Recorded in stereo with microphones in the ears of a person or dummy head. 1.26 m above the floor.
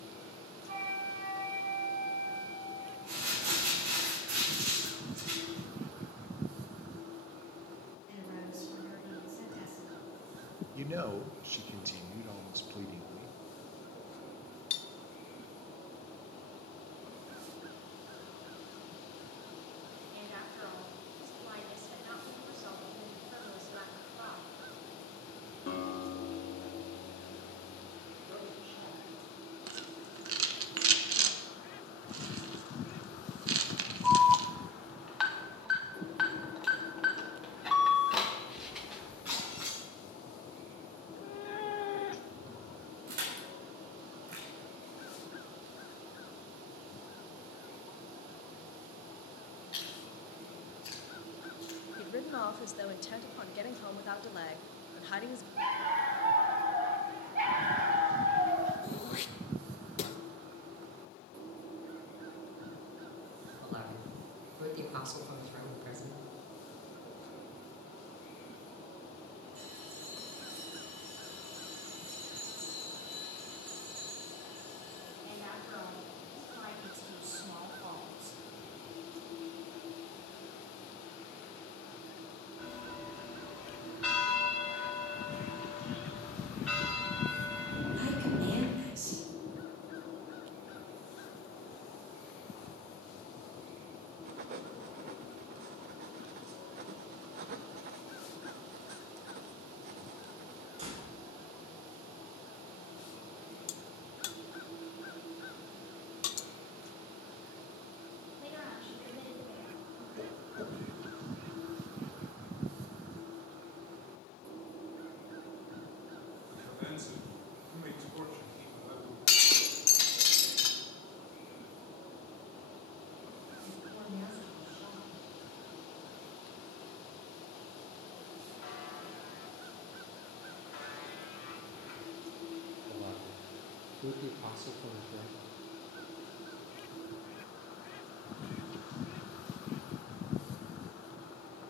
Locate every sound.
0.7 s a flute: 60° right (ahead or behind), 3.5 m
3.1 s crumpling: 55° right (ahead or behind), 5 m
8.1 s a woman speaking: 50° right (ahead or behind), 4 m
10.7 s a man speaking: 15° right (ahead or behind), 0.8 m
14.7 s cutlery clinking: 40° left (ahead or behind), 1.0 m
20.1 s a woman speaking: 90° right, 2.5 m
25.7 s a guitar: 55° left (ahead or behind), 3 m
28.0 s a man speaking: 90° right, 3.5 m
29.7 s a rattle: 70° right (ahead or behind), 0.7 m
34.0 s an alarm: centre (ahead or behind), 1.2 m
39.2 s breaking glass: 10° right (ahead or behind), 6 m
41.0 s a cat meowing: 40° left (ahead or behind), 0.7 m
43.1 s crushing: 55° right (ahead or behind), 3.5 m
49.7 s chewing: 35° left (ahead or behind), 3 m
52.0 s a woman speaking: 55° left (ahead or behind), 0.7 m
55.6 s a dog barking: 50° right (ahead or behind), 2.5 m
58.8 s throat clearing: 40° left (ahead or behind), 1.1 m
63.6 s a man speaking: 80° right, 3 m
69.5 s a bell: 50° right (ahead or behind), 7 m
75.2 s a woman speaking: 15° right (ahead or behind), 6.5 m
76.8 s a woman speaking: 40° right (ahead or behind), 1.3 m
82.6 s a bell: 5° left (ahead or behind), 7 m
87.9 s a woman speaking: 55° right (ahead or behind), 3.5 m
94.2 s writing: 50° right (ahead or behind), 0.6 m
100.8 s a door slam: 40° right (ahead or behind), 1.6 m
103.7 s a crack: 75° left (ahead or behind), 0.7 m
108.4 s a woman speaking: 5° right (ahead or behind), 2.5 m
110.2 s tapping: 50° right (ahead or behind), 6.5 m
116.5 s a man speaking: 60° right (ahead or behind), 3 m
119.3 s breaking glass: 70° left (ahead or behind), 2.0 m
123.6 s a woman speaking: 55° right (ahead or behind), 4.5 m
128.6 s a buzzer: 75° left (ahead or behind), 2 m
132.9 s a man speaking: 40° right (ahead or behind), 0.8 m